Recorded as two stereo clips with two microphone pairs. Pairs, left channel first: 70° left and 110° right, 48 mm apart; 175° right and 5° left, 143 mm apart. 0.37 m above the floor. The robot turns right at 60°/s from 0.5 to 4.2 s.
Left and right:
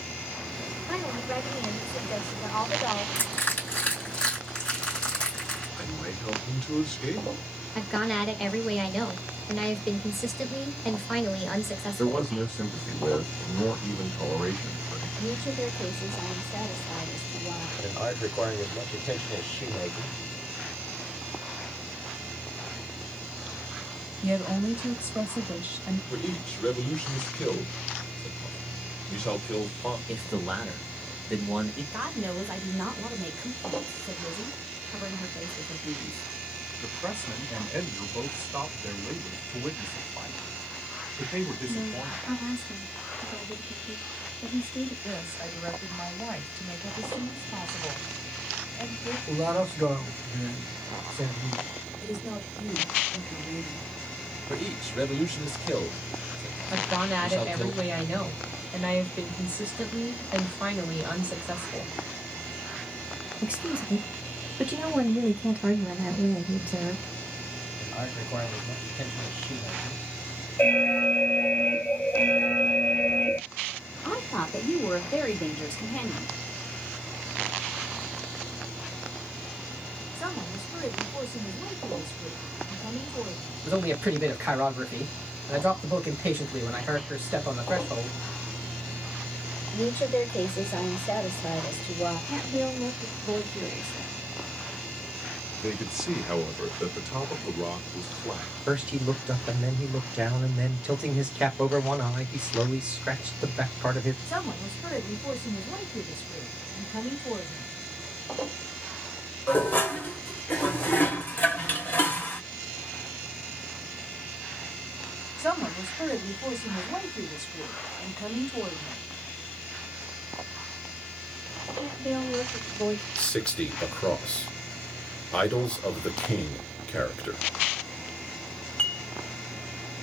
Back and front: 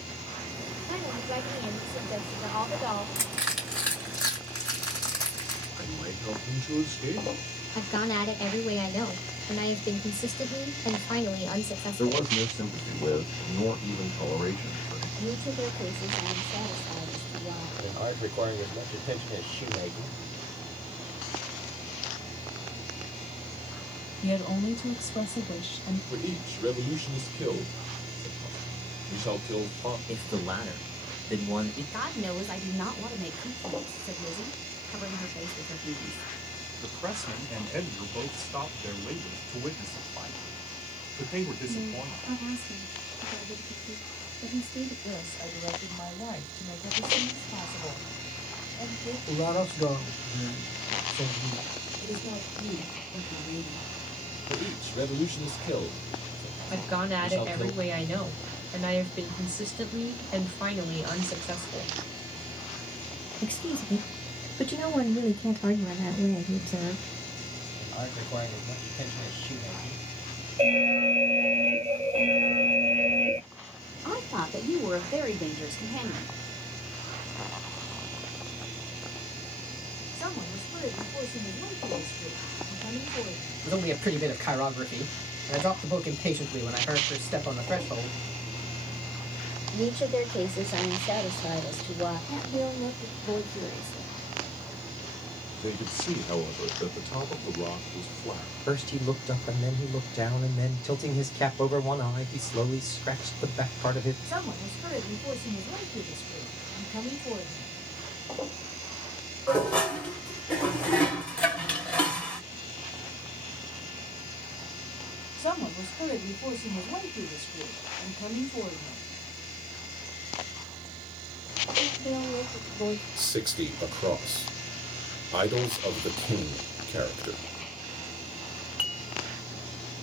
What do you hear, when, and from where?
0.9 s a woman speaking: 25° right, 1.4 m; by 3.0 s 105° left, 1.4 m
3.1 s crushing: 65° left, 1.9 m; by 5.7 s 130° left, 1.9 m
5.8 s a man speaking: 15° left, 0.9 m
7.8 s a woman speaking: 155° left, 0.9 m
12.0 s a man speaking: 150° left, 1.0 m
15.2 s a woman speaking: 25° right, 0.8 m
17.8 s a man speaking: 20° right, 1.2 m
24.2 s a woman speaking: 160° right, 1.3 m
26.1 s a man speaking: 25° left, 1.2 m
30.1 s a man speaking: 55° right, 0.8 m
31.9 s a woman speaking: 85° right, 1.0 m
36.8 s a man speaking: 80° right, 1.2 m
41.7 s a woman speaking: 30° right, 1.4 m
45.0 s a woman speaking: 140° left, 1.7 m
49.3 s a man speaking: 120° right, 1.5 m
52.0 s a woman speaking: 155° left, 2.0 m
54.5 s a man speaking: 160° left, 1.7 m
56.7 s a woman speaking: 70° right, 1.4 m
63.4 s a woman speaking: 110° right, 0.8 m
67.8 s a man speaking: 120° left, 1.9 m
70.6 s an alarm: 25° left, 0.9 m
74.0 s a woman speaking: 75° left, 1.2 m
80.2 s a woman speaking: 145° left, 1.1 m
83.6 s a man speaking: 65° right, 1.3 m
89.7 s a woman speaking: 100° left, 1.4 m
92.3 s a woman speaking: 150° right, 1.0 m
95.5 s a man speaking: 175° left, 1.0 m
98.7 s a man speaking: 150° right, 1.0 m
104.2 s a woman speaking: 65° left, 1.4 m
109.5 s dishes clattering: 105° left, 0.8 m
115.4 s a woman speaking: 175° left, 1.6 m
121.8 s a woman speaking: 160° left, 1.8 m
123.2 s a man speaking: 25° left, 0.9 m
128.8 s dishes clattering: 65° left, 0.8 m